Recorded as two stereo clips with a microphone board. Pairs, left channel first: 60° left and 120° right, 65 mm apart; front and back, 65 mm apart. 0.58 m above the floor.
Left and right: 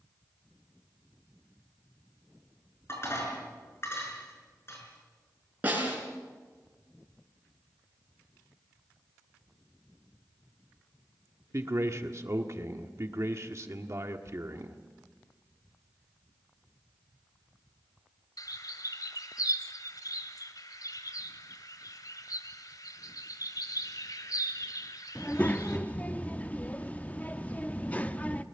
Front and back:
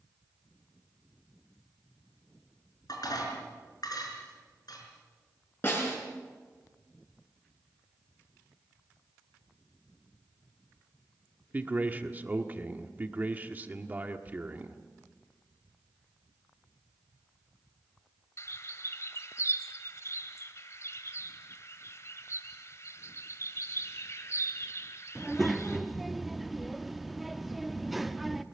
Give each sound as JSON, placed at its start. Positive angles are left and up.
{"t": 2.9, "sound": "dishes clattering", "azimuth_deg": 15, "distance_m": 5.5}
{"t": 5.6, "sound": "a snare drum", "azimuth_deg": -55, "distance_m": 5.5}
{"t": 11.5, "sound": "a man speaking", "azimuth_deg": -130, "distance_m": 1.4}
{"t": 18.4, "sound": "a bird", "azimuth_deg": 40, "distance_m": 1.6}
{"t": 25.1, "sound": "a child speaking", "azimuth_deg": 95, "distance_m": 0.7}